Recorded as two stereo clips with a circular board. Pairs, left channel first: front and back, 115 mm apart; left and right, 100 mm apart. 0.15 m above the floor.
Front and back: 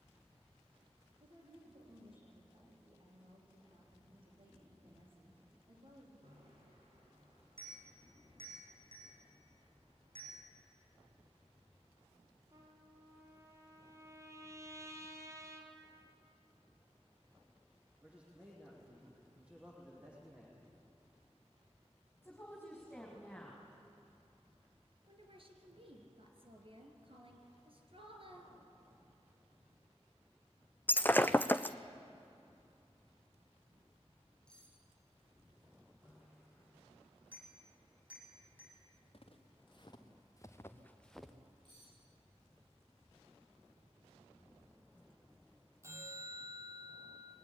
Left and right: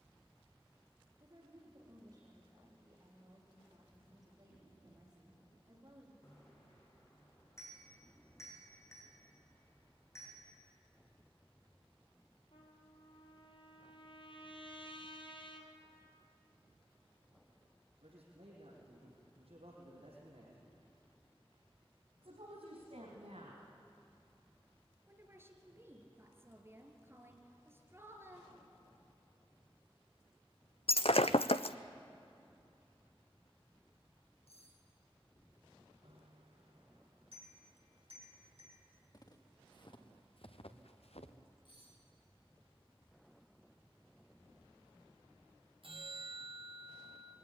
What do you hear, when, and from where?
1.2 s a woman speaking: 140° right, 9.5 m
6.2 s a bicycle bell: 150° left, 7 m
12.5 s a trumpet: 120° left, 2.5 m
18.0 s a man speaking: 100° right, 6 m
22.2 s a woman speaking: 70° right, 5 m
25.1 s a woman speaking: 155° right, 3.5 m
30.9 s breaking glass: 75° left, 0.7 m
34.5 s cutlery clinking: 85° left, 5 m
36.0 s a bicycle bell: 100° right, 4 m
39.1 s footsteps: 40° left, 3 m; by 41.4 s 95° left, 1.7 m
41.6 s cutlery clinking: 130° left, 7.5 m
45.8 s a bell: 115° right, 3 m